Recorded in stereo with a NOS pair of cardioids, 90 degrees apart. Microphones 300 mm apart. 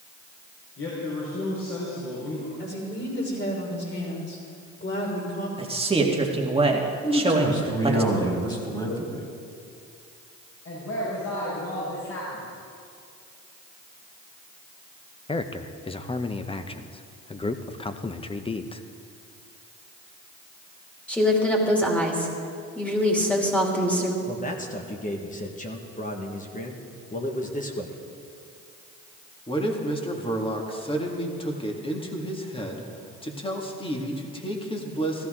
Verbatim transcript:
Yet there was no sensible weakness. As he leaned his head on his hands, gladly confident. I see it drifting away, showing like a philanthropy. And where was I when all this happened? Character is a harmony of actions, a group of complementary deeds. She lifted up those eyes, usually so soft and circle. Well, that stuff you gave me, said Chunk, broadening his grin. Well, it was this way. What if Mister Verloc suddenly took it into his head to tell Stevie to take his blessed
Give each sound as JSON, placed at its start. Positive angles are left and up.
{"t": 0.8, "sound": "a man speaking", "azimuth_deg": 45, "distance_m": 4.5}
{"t": 2.6, "sound": "a woman speaking", "azimuth_deg": 35, "distance_m": 5.5}
{"t": 5.6, "sound": "a man speaking", "azimuth_deg": -20, "distance_m": 2.0}
{"t": 7.0, "sound": "a man speaking", "azimuth_deg": 15, "distance_m": 4.0}
{"t": 10.7, "sound": "a woman speaking", "azimuth_deg": 50, "distance_m": 5.0}
{"t": 15.3, "sound": "a man speaking", "azimuth_deg": 15, "distance_m": 0.9}
{"t": 21.1, "sound": "a woman speaking", "azimuth_deg": 5, "distance_m": 3.0}
{"t": 24.2, "sound": "a man speaking", "azimuth_deg": 25, "distance_m": 1.5}
{"t": 29.5, "sound": "a man speaking", "azimuth_deg": 15, "distance_m": 2.0}